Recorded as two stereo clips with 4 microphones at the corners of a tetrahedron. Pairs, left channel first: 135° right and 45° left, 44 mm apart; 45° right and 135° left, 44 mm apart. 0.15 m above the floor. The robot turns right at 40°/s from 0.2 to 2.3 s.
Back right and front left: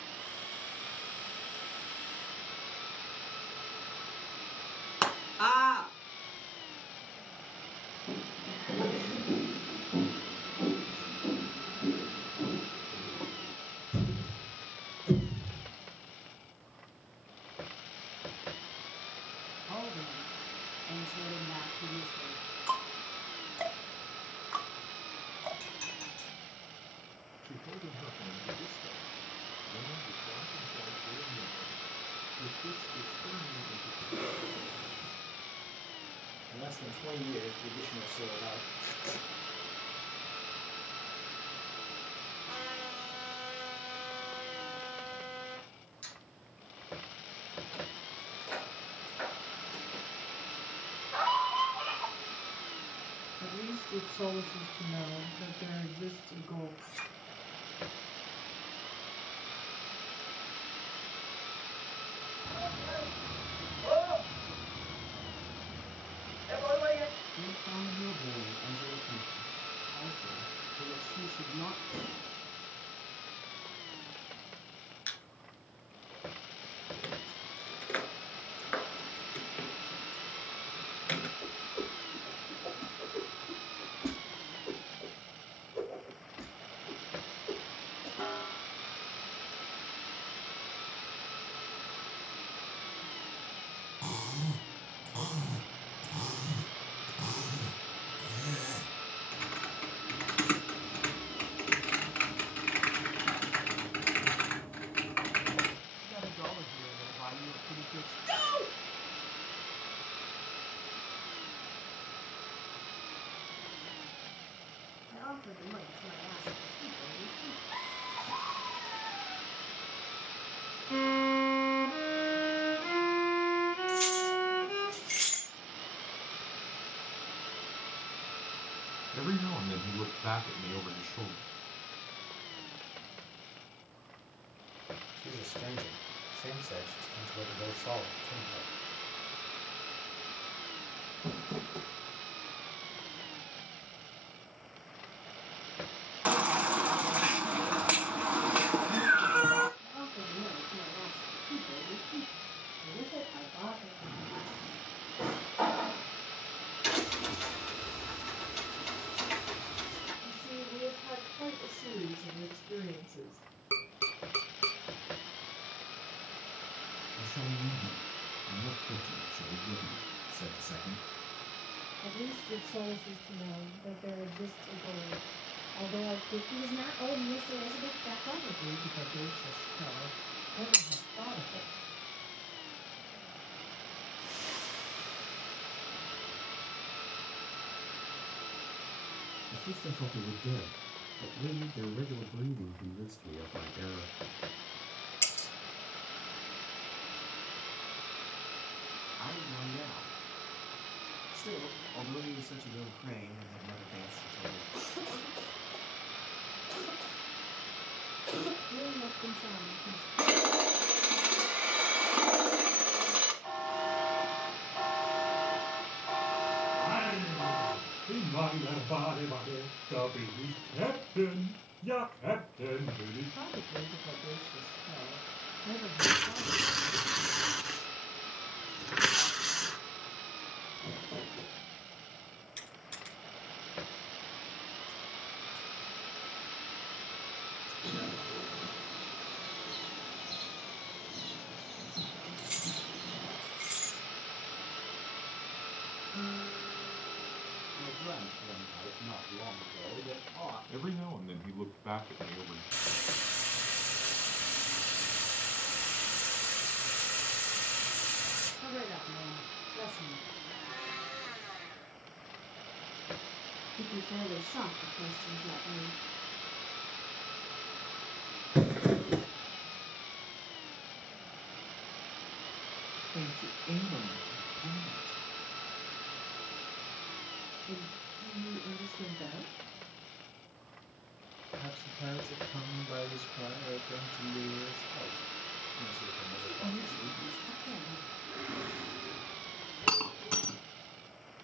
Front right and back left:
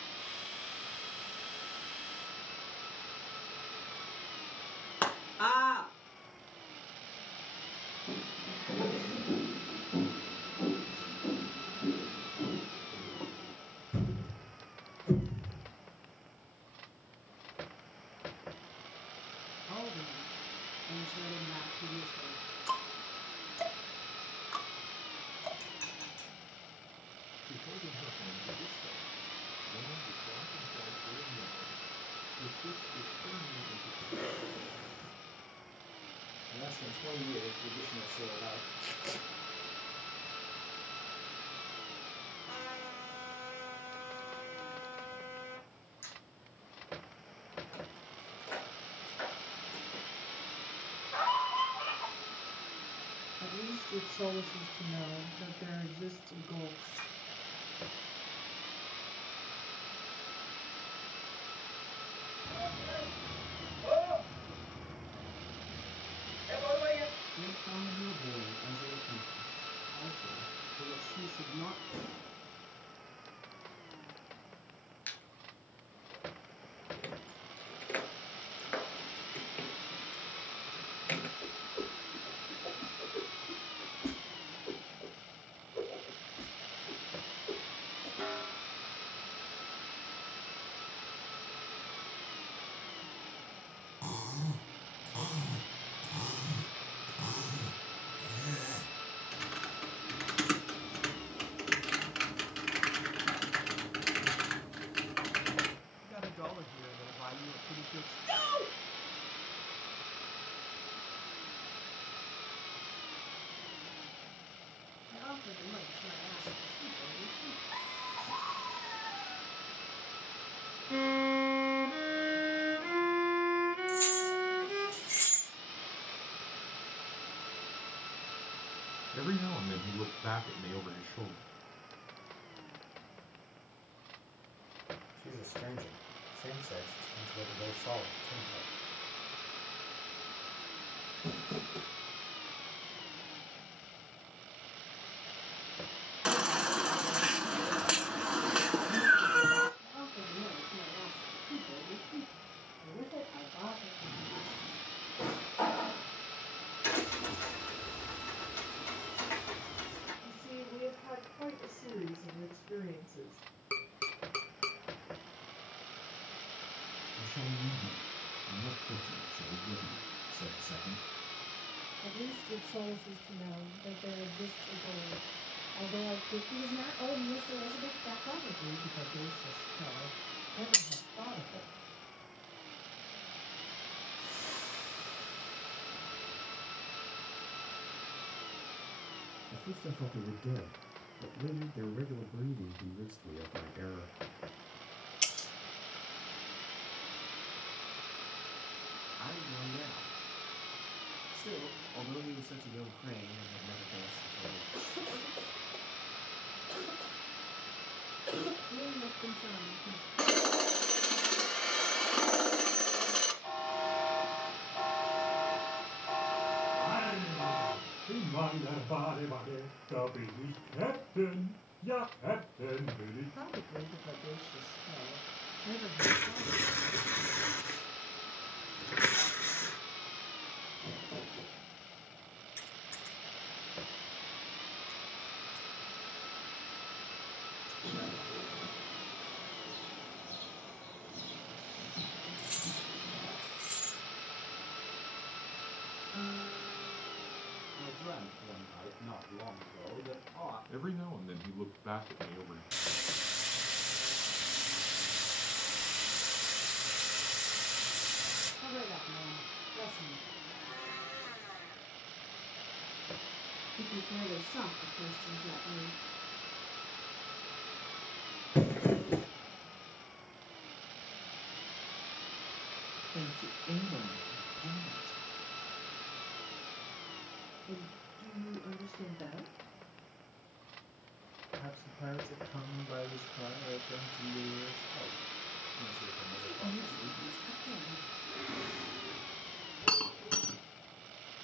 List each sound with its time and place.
5.0 s a scream: 75° right, 2 m
8.1 s footsteps: 80° right, 1.7 m; by 13.5 s 55° right, 6.5 m
13.9 s a thud: 65° right, 1.9 m
19.7 s a woman speaking: 25° right, 1.2 m
22.7 s ticking: 40° left, 1.6 m
25.6 s dishes clattering: 65° right, 5 m
27.4 s a man speaking: 85° right, 1.9 m
34.0 s a cough: straight ahead, 2.0 m
36.5 s a man speaking: 40° right, 3 m
38.8 s tape being pulled: 130° right, 1.0 m
42.5 s a trumpet: 55° right, 6 m
46.0 s a squeak: 70° right, 4.5 m
51.1 s a scream: 45° right, 5.5 m
53.4 s a woman speaking: 105° right, 2 m
56.8 s a clink: 65° right, 2 m
62.5 s a shout: 90° left, 1.9 m
67.4 s a man speaking: 115° right, 1.4 m
71.9 s an explosion: 60° right, 5 m
75.1 s a squeak: 85° right, 0.6 m
81.4 s a whoosh: 45° right, 4.5 m
88.2 s a snare drum: 150° right, 1.1 m
94.0 s cutlery clinking: 85° right, 3 m
99.3 s typing on a keyboard: 135° right, 1.7 m
106.0 s a man speaking: 80° right, 1.1 m
108.3 s a shout: 70° right, 3 m
115.1 s a man speaking: 125° right, 2 m
117.7 s laughter: 35° right, 4 m
120.9 s a violin: 175° right, 1.2 m
123.9 s keys jangling: 60° right, 2.5 m
129.1 s a man speaking: 50° right, 1.3 m
135.2 s a man speaking: 40° right, 3.5 m
141.2 s crumpling: 70° left, 0.9 m
146.2 s a baby crying: 75° left, 0.5 m
149.8 s a man speaking: 65° right, 3 m
154.0 s a drawer: 65° right, 4 m
156.8 s a crack: 45° right, 5.5 m
160.2 s a woman speaking: 35° right, 3.5 m
163.7 s tapping: 95° right, 1.3 m
167.2 s a man speaking: 90° right, 3 m
172.0 s a woman speaking: 55° right, 4.5 m
176.5 s a woman speaking: 35° right, 3 m
178.2 s a woman speaking: 60° right, 6 m
180.7 s breaking glass: 5° left, 0.6 m
184.2 s breathing: 45° right, 3 m
189.5 s a man speaking: 125° left, 1.9 m
195.2 s breaking glass: 115° right, 0.9 m
199.2 s a man speaking: 40° right, 1.8 m
204.7 s a cough: 140° left, 1.4 m
208.7 s a woman speaking: 30° right, 1.2 m
210.2 s hammering: 15° left, 1.3 m
213.4 s a buzzer: 90° right, 3 m
216.7 s singing: 55° right, 2.5 m
223.3 s a woman speaking: 125° right, 1.4 m
226.0 s tearing paper: 35° right, 0.5 m
230.8 s crumpling: 50° right, 4 m
232.6 s crushing: 65° right, 5.5 m
237.8 s a bird: 50° right, 3.5 m
242.4 s keys jangling: 95° left, 1.0 m
246.1 s a guitar: 175° right, 2 m
247.8 s a man speaking: 70° right, 4.5 m
250.7 s a man speaking: 50° left, 1.1 m
252.7 s frying: 150° right, 2 m
258.6 s a woman speaking: 25° right, 3 m
260.5 s a blender: 65° right, 4.5 m
263.8 s a woman speaking: 10° right, 1.4 m
268.6 s crumpling: 20° right, 0.7 m
273.1 s a woman speaking: 75° left, 1.3 m
277.7 s a woman speaking: 85° right, 2.5 m
281.5 s a man speaking: 40° right, 5 m
286.3 s a woman speaking: 90° left, 1.2 m
288.2 s a whoosh: 70° left, 1.3 m
289.8 s breaking glass: 85° right, 1.0 m